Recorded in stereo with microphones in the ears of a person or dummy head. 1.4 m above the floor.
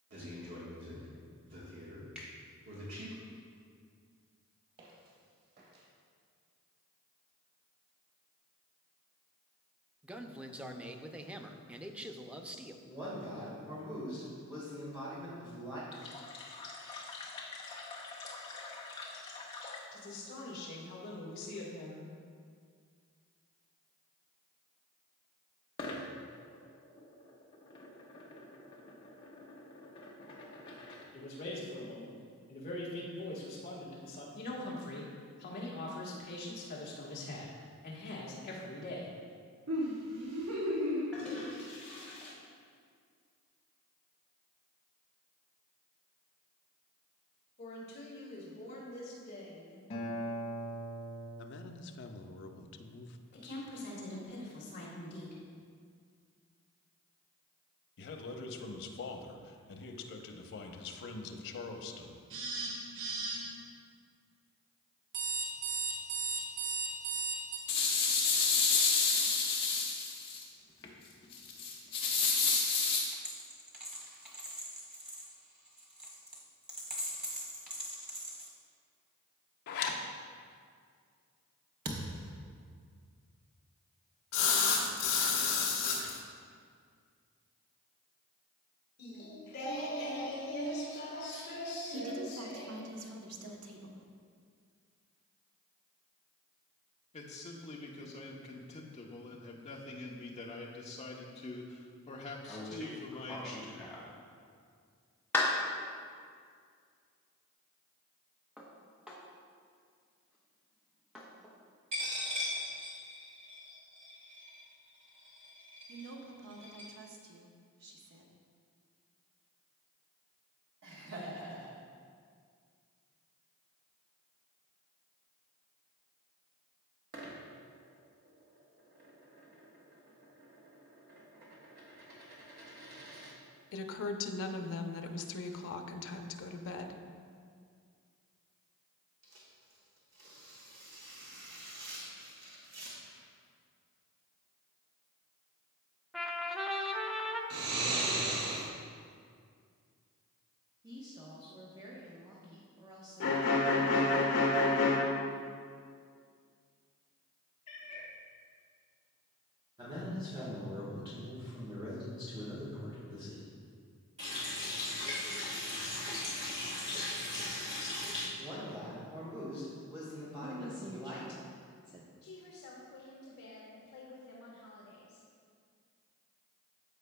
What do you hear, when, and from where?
0.1 s a man speaking: 60° right (ahead or behind), 1.5 m
2.1 s a finger snap: 10° right (ahead or behind), 1.1 m
4.8 s footsteps: 45° right (ahead or behind), 2.5 m; by 5.8 s 60° right (ahead or behind), 3.5 m
10.0 s a man speaking: 5° right (ahead or behind), 0.5 m
12.9 s a man speaking: 20° right (ahead or behind), 2.5 m
15.9 s a running tap: 25° left (ahead or behind), 0.8 m
19.9 s a woman speaking: 50° left (ahead or behind), 1.7 m
25.8 s a dropped coin: 20° left (ahead or behind), 0.7 m
31.1 s a man speaking: 35° left (ahead or behind), 1.6 m
34.4 s a man speaking: 55° left (ahead or behind), 1.4 m
39.7 s laughter: 80° right, 1.1 m
41.1 s a toilet flushing: 5° left (ahead or behind), 2.5 m
47.6 s a woman speaking: 40° left (ahead or behind), 1.9 m
49.9 s a guitar: 40° left (ahead or behind), 1.4 m
51.4 s a man speaking: 55° left (ahead or behind), 0.5 m
53.3 s a woman speaking: 50° left (ahead or behind), 2 m
58.0 s a man speaking: 65° left (ahead or behind), 0.8 m
62.3 s a phone buzzing: 45° right (ahead or behind), 2.5 m
65.1 s an alarm clock: 55° right (ahead or behind), 1.1 m
67.7 s a rattle: 20° left (ahead or behind), 0.7 m
73.1 s a dropped coin: 5° right (ahead or behind), 1.3 m
79.7 s a zipper: 60° left (ahead or behind), 0.6 m
81.8 s a thud: 20° right (ahead or behind), 0.7 m
84.3 s a splash: 70° left (ahead or behind), 1.2 m
89.0 s singing: 50° left (ahead or behind), 1.5 m
91.9 s a woman speaking: 80° right, 1.0 m
97.1 s a man speaking: 30° left (ahead or behind), 0.8 m
102.5 s a man speaking: centre (ahead or behind), 2.5 m
105.3 s a clap: 10° left (ahead or behind), 0.9 m
108.6 s dishes clattering: 5° right (ahead or behind), 0.9 m
111.9 s a dropped coin: 25° right (ahead or behind), 1.1 m
115.9 s a woman speaking: 70° right (ahead or behind), 1.0 m
120.8 s laughter: 65° right (ahead or behind), 1.3 m
127.1 s a dropped coin: 45° right (ahead or behind), 1.2 m
133.7 s a woman speaking: 70° left (ahead or behind), 0.7 m
139.2 s tearing paper: 60° right (ahead or behind), 1.3 m
146.1 s a trumpet: centre (ahead or behind), 0.5 m
147.5 s snoring: 65° right (ahead or behind), 2.5 m
150.8 s a woman speaking: 20° right (ahead or behind), 0.9 m
153.2 s a violin: 70° left (ahead or behind), 1.3 m
157.7 s a cat meowing: 25° left (ahead or behind), 0.9 m
159.8 s a man speaking: 25° right (ahead or behind), 1.6 m
164.2 s a running tap: 30° right (ahead or behind), 2.0 m
168.4 s a man speaking: 15° right (ahead or behind), 2.5 m
170.4 s a woman speaking: 25° right (ahead or behind), 0.5 m
172.2 s a woman speaking: 70° left (ahead or behind), 1.1 m